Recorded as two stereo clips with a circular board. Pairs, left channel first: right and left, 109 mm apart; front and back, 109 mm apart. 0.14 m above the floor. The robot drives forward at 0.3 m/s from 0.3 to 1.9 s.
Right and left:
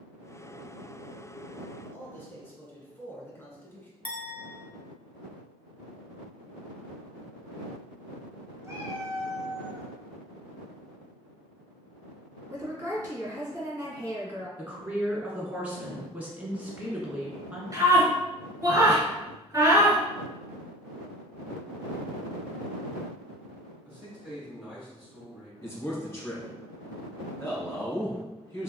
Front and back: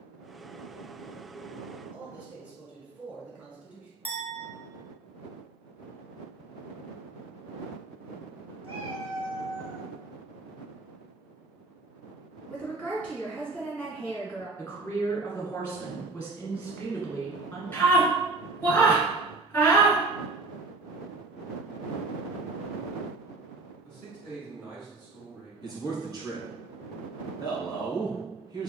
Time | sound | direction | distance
1.9 | a man speaking | 125° right | 1.1 m
4.0 | a clink | 40° right | 0.6 m
8.6 | a cat meowing | 150° left | 1.2 m
12.5 | a woman speaking | 70° left | 1.5 m
14.6 | a woman speaking | 55° left | 1.3 m
17.7 | a scream | 60° left | 1.5 m
23.9 | a man speaking | 140° left | 1.5 m
25.6 | a man speaking | 150° right | 1.4 m